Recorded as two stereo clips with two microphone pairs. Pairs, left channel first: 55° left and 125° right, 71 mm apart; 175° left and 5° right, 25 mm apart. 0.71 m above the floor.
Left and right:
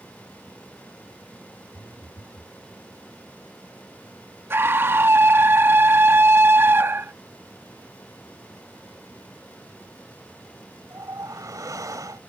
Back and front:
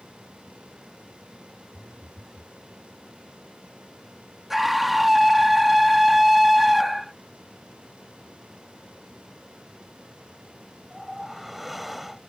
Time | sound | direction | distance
1.7 | a phone buzzing | 65° left | ?
4.5 | a scream | 85° right | ?
10.9 | a whoosh | 90° right | ?